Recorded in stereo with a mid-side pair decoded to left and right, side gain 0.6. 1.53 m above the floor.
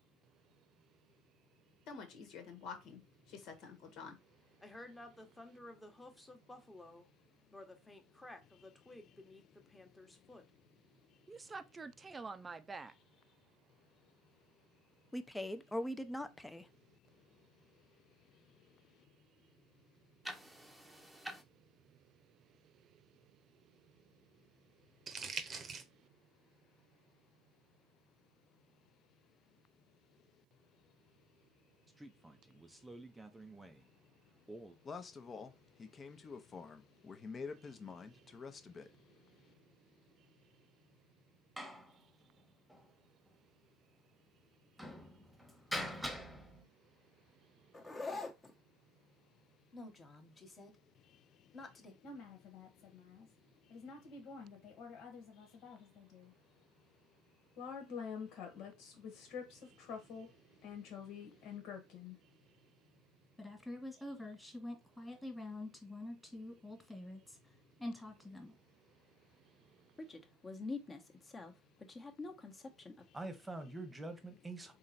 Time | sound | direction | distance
1.9 | a woman speaking | 65° left | 1.5 m
4.6 | a woman speaking | 10° left | 1.2 m
11.3 | a woman speaking | 25° right | 0.6 m
15.1 | a woman speaking | 5° left | 0.6 m
20.2 | ticking | 5° right | 0.9 m
25.1 | crumpling | 40° right | 0.9 m
31.9 | a man speaking | 10° right | 0.6 m
34.9 | a man speaking | 30° left | 0.8 m
41.6 | a door slam | straight ahead | 1.3 m
47.7 | a zipper | 20° left | 1.1 m
49.7 | a woman speaking | 30° left | 1.5 m
52.0 | a woman speaking | 65° left | 1.5 m
57.6 | a woman speaking | 65° left | 1.5 m
63.4 | a woman speaking | 5° left | 1.8 m
70.0 | a woman speaking | 25° left | 1.1 m
73.1 | a man speaking | 15° right | 1.1 m